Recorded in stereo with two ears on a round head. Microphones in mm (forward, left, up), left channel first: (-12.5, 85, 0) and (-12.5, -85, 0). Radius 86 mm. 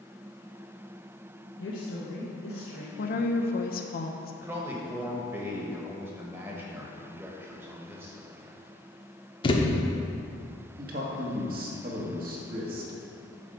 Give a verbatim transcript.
What are your voice faults? It only form vague and almost imaginary conjectures on this subject. He taught me use colorless wrist.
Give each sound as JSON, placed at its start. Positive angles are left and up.
{"t": 1.6, "sound": "a woman speaking", "side_deg": 70, "distance_m": 1.3}
{"t": 3.0, "sound": "a woman speaking", "side_deg": 50, "distance_m": 0.9}
{"t": 4.4, "sound": "a man speaking", "side_deg": -15, "distance_m": 1.4}
{"t": 9.4, "sound": "a thud", "side_deg": 30, "distance_m": 1.0}
{"t": 10.8, "sound": "a man speaking", "side_deg": -50, "distance_m": 1.6}